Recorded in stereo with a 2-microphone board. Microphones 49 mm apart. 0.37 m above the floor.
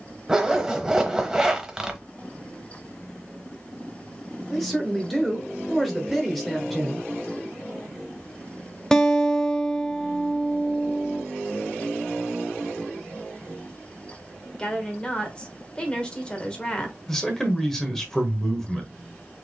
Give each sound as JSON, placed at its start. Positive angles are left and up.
{"t": 0.3, "sound": "a zipper", "side_deg": -15, "distance_m": 0.9}
{"t": 4.5, "sound": "a man speaking", "side_deg": 5, "distance_m": 1.0}
{"t": 8.9, "sound": "a guitar", "side_deg": 15, "distance_m": 0.7}
{"t": 14.6, "sound": "a woman speaking", "side_deg": 20, "distance_m": 1.3}
{"t": 17.1, "sound": "a man speaking", "side_deg": 10, "distance_m": 1.5}